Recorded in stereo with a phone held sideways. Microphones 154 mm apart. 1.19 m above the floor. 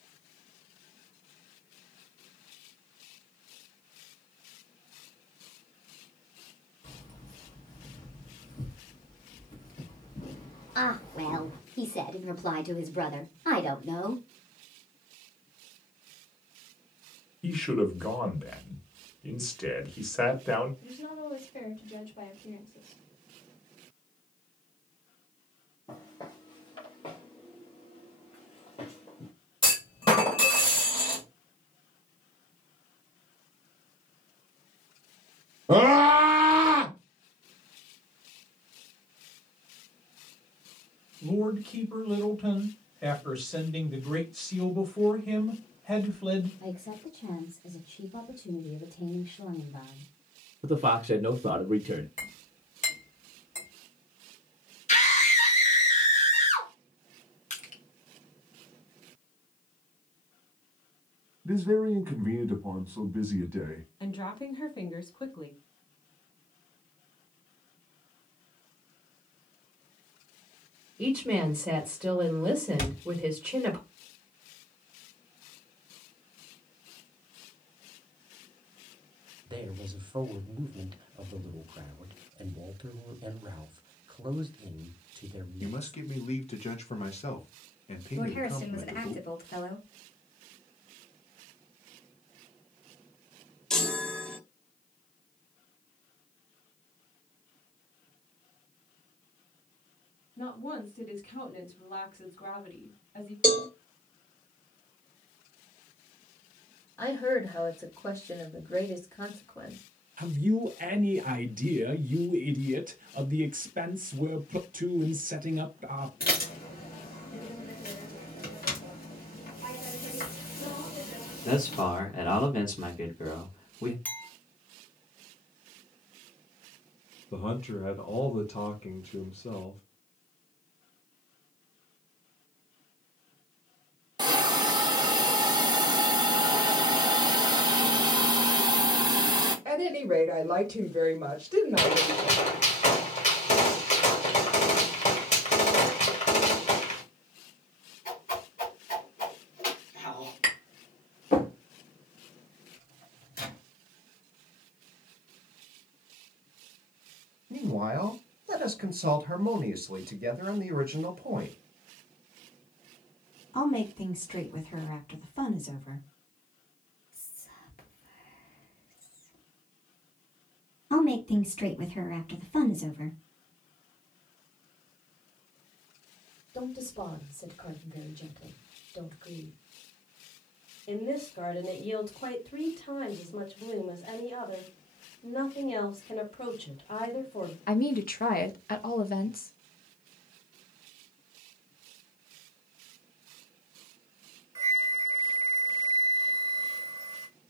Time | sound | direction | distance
6.8 | keys jangling | 65° left (ahead or behind) | 1.6 m
10.8 | a woman speaking | 80° left | 1.5 m
17.4 | a man speaking | 5° left (ahead or behind) | 1.1 m
20.8 | a woman speaking | 60° left (ahead or behind) | 2 m
25.9 | footsteps | 25° left (ahead or behind) | 1.8 m
29.6 | a clunk | 35° left (ahead or behind) | 1.7 m
35.7 | a scream | 30° right (ahead or behind) | 0.8 m
41.2 | a man speaking | 5° left (ahead or behind) | 1.1 m
46.6 | a woman speaking | 80° left | 1.3 m
50.6 | a man speaking | 45° right (ahead or behind) | 0.5 m
52.2 | a clink | 55° left (ahead or behind) | 1.3 m
54.9 | a scream | 50° left (ahead or behind) | 0.8 m
57.5 | crushing | 50° left (ahead or behind) | 0.8 m
61.5 | a man speaking | 15° right (ahead or behind) | 1.0 m
64.0 | a woman speaking | 30° left (ahead or behind) | 1.0 m
71.0 | a woman speaking | 15° right (ahead or behind) | 1.1 m
72.8 | a thud | 70° left (ahead or behind) | 2 m
79.5 | a man speaking | 30° right (ahead or behind) | 0.7 m
85.6 | a man speaking | 45° left (ahead or behind) | 0.7 m
88.2 | a woman speaking | 80° left | 1.1 m
93.7 | a chime | 5° left (ahead or behind) | 0.6 m
100.4 | a woman speaking | 75° left (ahead or behind) | 2 m
103.4 | a cowbell | 60° left (ahead or behind) | 1.9 m
107.0 | a woman speaking | 20° left (ahead or behind) | 1.4 m
110.2 | a man speaking | 60° right (ahead or behind) | 0.7 m
116.2 | dishes clattering | 75° left (ahead or behind) | 1.6 m
121.4 | a man speaking | 60° left (ahead or behind) | 1.1 m
124.0 | a clink | 10° left (ahead or behind) | 0.6 m
127.3 | a man speaking | 45° left (ahead or behind) | 0.6 m
134.2 | a hiss | 25° right (ahead or behind) | 0.6 m
139.7 | a woman speaking | 25° right (ahead or behind) | 1.1 m
141.8 | a gunshot | 50° left (ahead or behind) | 1.4 m
148.1 | a whoosh | 70° left (ahead or behind) | 2.0 m
150.4 | tapping | 60° left (ahead or behind) | 1.4 m
152.7 | a microwave | 75° left (ahead or behind) | 1.1 m
157.5 | a man speaking | 80° right | 0.5 m
163.5 | a woman speaking | 55° left (ahead or behind) | 2 m
167.1 | whispering | 70° left (ahead or behind) | 1.2 m
170.9 | a woman speaking | 50° left (ahead or behind) | 2.5 m
176.5 | a woman speaking | 55° left (ahead or behind) | 2 m
180.9 | a woman speaking | 60° left (ahead or behind) | 2 m
187.7 | a woman speaking | 70° left (ahead or behind) | 0.5 m
194.6 | a flute | 20° right (ahead or behind) | 0.9 m